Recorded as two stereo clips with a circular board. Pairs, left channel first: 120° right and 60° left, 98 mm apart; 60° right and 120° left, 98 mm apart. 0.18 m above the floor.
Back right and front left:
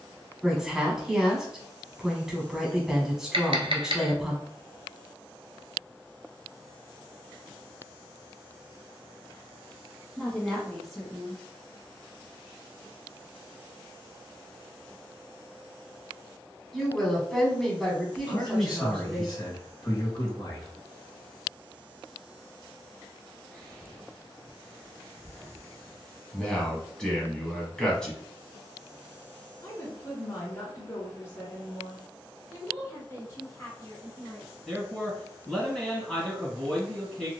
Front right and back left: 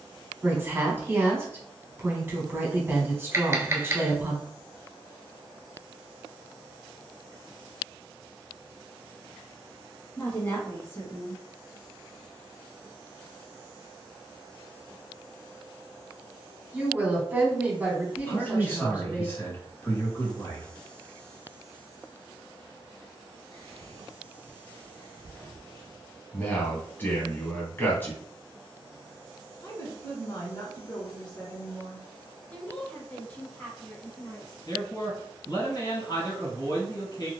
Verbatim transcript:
Greg's hat? He asked, pointing to a brightly banded straw which lay upon. Not in that way, certainly. You will offend me by repeating such an observation. Heartily sorry, he said, for your good wife. Now, damn you, I've got you. I have a good mind not to go through that anymore. There may have been two happier ignorance. Therefore, let a man either avoid the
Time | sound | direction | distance
0.4 | a woman speaking | 135° left | 1.0 m
3.3 | tapping | 60° left | 0.6 m
10.2 | a woman speaking | 35° right | 1.5 m
16.7 | a woman speaking | 160° left | 1.1 m
18.3 | a man speaking | 115° right | 1.7 m
23.5 | whispering | 35° right | 1.8 m
26.3 | a man speaking | 45° right | 1.1 m
29.6 | a woman speaking | 70° right | 1.4 m
32.5 | a woman speaking | 120° right | 1.7 m
34.7 | a man speaking | 35° right | 1.8 m